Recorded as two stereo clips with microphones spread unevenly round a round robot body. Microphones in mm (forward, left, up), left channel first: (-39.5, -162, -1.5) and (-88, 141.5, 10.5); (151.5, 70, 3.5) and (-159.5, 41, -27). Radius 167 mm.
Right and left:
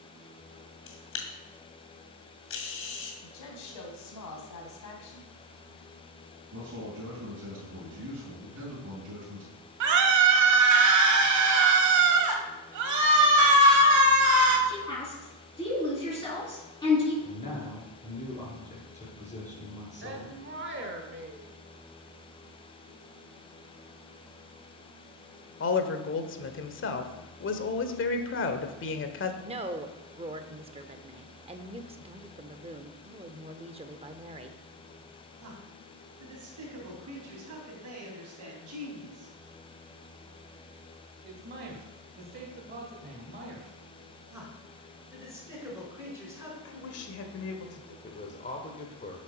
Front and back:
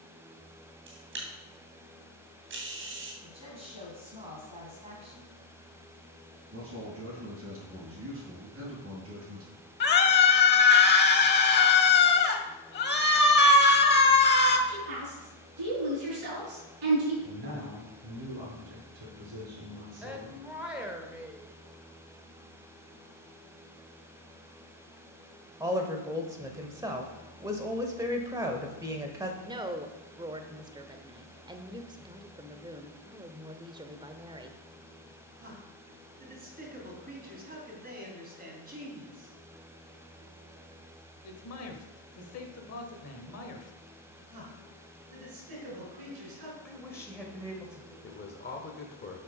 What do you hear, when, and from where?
0.9 s a camera shutter: 125° right, 2 m
3.2 s a woman speaking: 105° right, 3 m
6.5 s a man speaking: 140° left, 3.5 m
9.8 s a scream: 65° left, 1.8 m
14.7 s a woman speaking: 160° right, 5 m
17.2 s a man speaking: 150° right, 4.5 m
20.0 s a woman speaking: 110° left, 1.4 m
25.6 s a woman speaking: 105° right, 1.1 m
29.4 s a woman speaking: 145° left, 0.8 m
35.4 s a man speaking: 125° left, 3.5 m
41.2 s a man speaking: 40° left, 1.5 m
44.3 s a man speaking: straight behind, 5 m
46.6 s a woman speaking: 80° right, 1.6 m
48.0 s a man speaking: 40° right, 1.1 m